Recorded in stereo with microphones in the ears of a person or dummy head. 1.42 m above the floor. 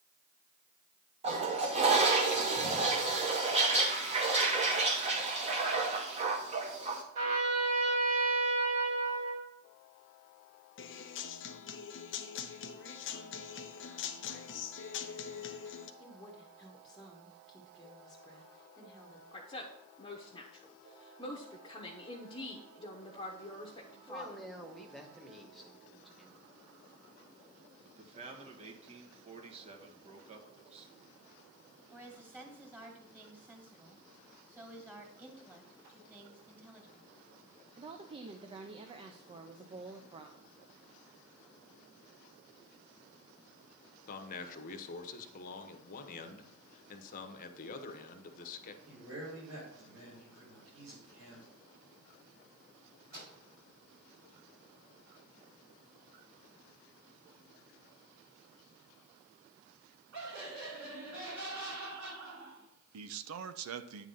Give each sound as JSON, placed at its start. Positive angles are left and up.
{"t": 1.2, "sound": "a toilet flushing", "side_deg": -35, "distance_m": 1.0}
{"t": 7.2, "sound": "a trumpet", "side_deg": -45, "distance_m": 3.5}
{"t": 10.8, "sound": "a guitar", "side_deg": 55, "distance_m": 0.7}
{"t": 16.0, "sound": "a woman speaking", "side_deg": 5, "distance_m": 1.4}
{"t": 19.3, "sound": "a woman speaking", "side_deg": 20, "distance_m": 0.9}
{"t": 24.1, "sound": "a man speaking", "side_deg": -5, "distance_m": 1.1}
{"t": 27.8, "sound": "a man speaking", "side_deg": -30, "distance_m": 1.5}
{"t": 31.9, "sound": "a woman speaking", "side_deg": -5, "distance_m": 2.5}
{"t": 37.8, "sound": "a woman speaking", "side_deg": -30, "distance_m": 0.6}
{"t": 44.1, "sound": "a man speaking", "side_deg": 55, "distance_m": 1.0}
{"t": 48.8, "sound": "a man speaking", "side_deg": -85, "distance_m": 5.0}
{"t": 53.1, "sound": "a microwave", "side_deg": -55, "distance_m": 5.0}
{"t": 60.1, "sound": "laughter", "side_deg": -80, "distance_m": 4.5}
{"t": 62.9, "sound": "a man speaking", "side_deg": -80, "distance_m": 0.7}